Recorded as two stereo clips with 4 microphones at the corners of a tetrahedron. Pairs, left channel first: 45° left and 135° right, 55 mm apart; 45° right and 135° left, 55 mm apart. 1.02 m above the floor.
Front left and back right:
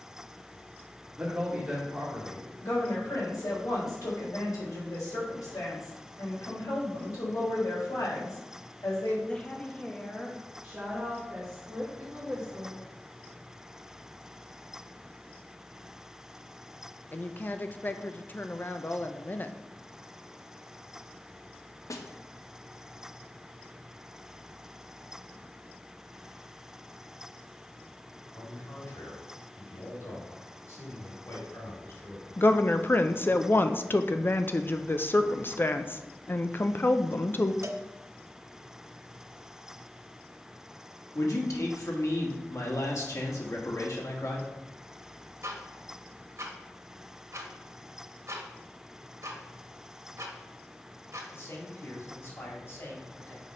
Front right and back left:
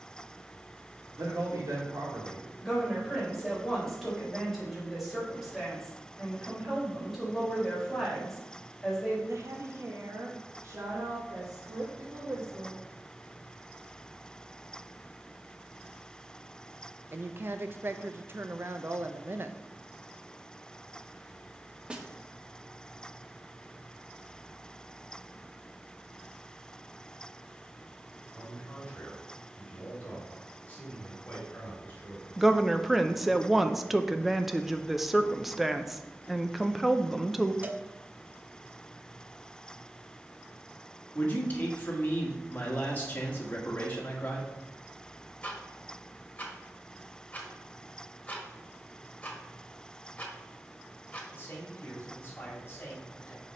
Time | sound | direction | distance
1.1 | a man speaking | 155° left | 2 m
2.6 | a woman speaking | 50° left | 4 m
9.3 | a woman speaking | 115° left | 1.5 m
10.6 | a woman speaking | 150° left | 1.8 m
17.1 | a woman speaking | 95° left | 0.6 m
21.9 | a snare drum | 65° left | 0.9 m
28.3 | a man speaking | 15° left | 3.5 m
32.4 | a woman speaking | 50° left | 0.6 m
37.6 | a cowbell | 165° right | 0.6 m
41.1 | a man speaking | 15° left | 1.9 m
45.4 | ticking | 110° right | 1.5 m
51.3 | a man speaking | 10° left | 3 m